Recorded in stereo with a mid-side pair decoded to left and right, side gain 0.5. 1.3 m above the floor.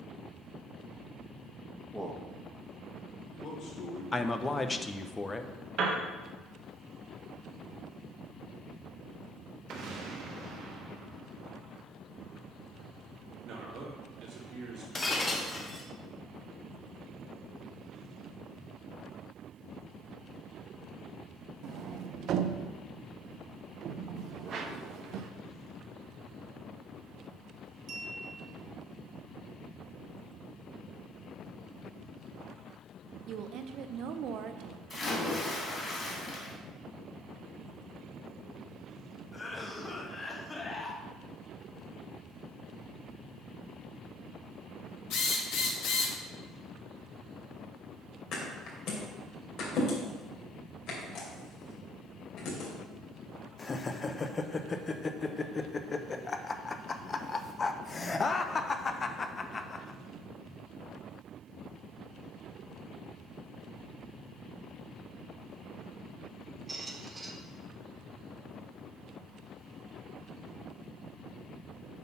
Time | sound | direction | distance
1.9 | a man speaking | 10° right | 1.7 m
4.1 | a man speaking | 20° left | 0.8 m
5.8 | a piano | 65° right | 1.7 m
9.7 | an explosion | 60° right | 1.5 m
13.4 | a man speaking | 65° right | 2.5 m
14.9 | breaking glass | 25° left | 1.3 m
21.6 | a sliding door | 65° right | 0.6 m
24.4 | a whoosh | 55° right | 1.1 m
27.9 | a clink | 50° right | 1.8 m
33.3 | a woman speaking | 65° right | 0.7 m
34.9 | a splash | 30° left | 3 m
39.3 | a cough | 20° left | 1.3 m
45.1 | a drill | 70° left | 1.6 m
48.3 | a thud | 65° left | 2.5 m
53.6 | laughter | 35° left | 0.8 m
66.7 | a squeak | 15° right | 1.3 m